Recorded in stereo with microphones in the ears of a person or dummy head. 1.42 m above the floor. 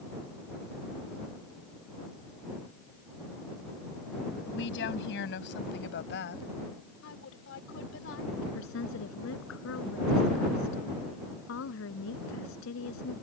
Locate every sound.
4.5 s a woman speaking: 65° left (ahead or behind)
7.0 s a woman speaking: 80° left
8.6 s a woman speaking: 70° left (ahead or behind)